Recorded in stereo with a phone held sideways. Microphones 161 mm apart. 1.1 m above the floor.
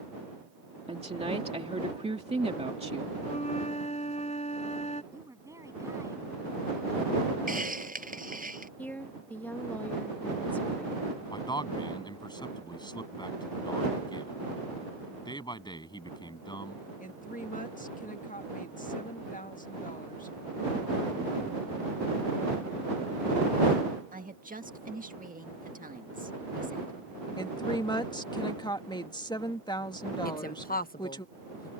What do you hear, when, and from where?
0.9 s a woman speaking: 40° right (ahead or behind)
3.2 s a flute: 45° left (ahead or behind)
5.1 s a woman speaking: 20° right (ahead or behind)
7.5 s a hiss: 60° right (ahead or behind)
8.8 s a woman speaking: 10° left (ahead or behind)
11.3 s a man speaking: 25° left (ahead or behind)
17.0 s a woman speaking: 55° left (ahead or behind)
24.1 s a woman speaking: 55° right (ahead or behind)
27.4 s a woman speaking: 25° left (ahead or behind)
30.2 s a woman speaking: 65° left (ahead or behind)